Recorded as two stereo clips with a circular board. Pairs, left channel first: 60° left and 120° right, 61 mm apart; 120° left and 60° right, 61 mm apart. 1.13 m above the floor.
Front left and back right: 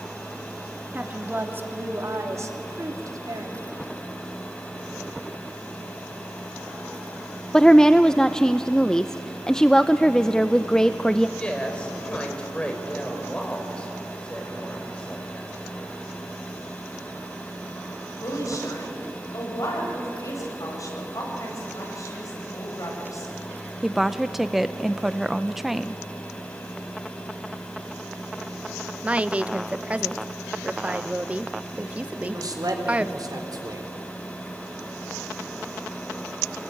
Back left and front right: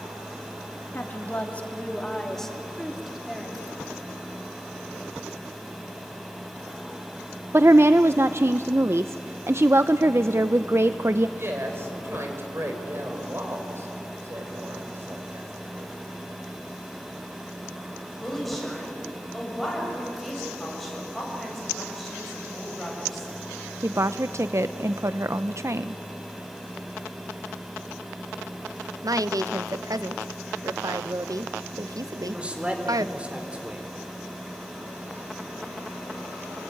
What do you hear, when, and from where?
0.9 s a woman speaking: 175° left, 3 m; by 3.7 s 140° right, 3.5 m
7.5 s a woman speaking: 20° right, 0.5 m
11.4 s a woman speaking: 15° right, 4.5 m
18.2 s a woman speaking: 30° left, 7.5 m
23.8 s a woman speaking: 35° right, 0.6 m
29.0 s a woman speaking: 50° right, 0.7 m
32.2 s a man speaking: 130° right, 3.5 m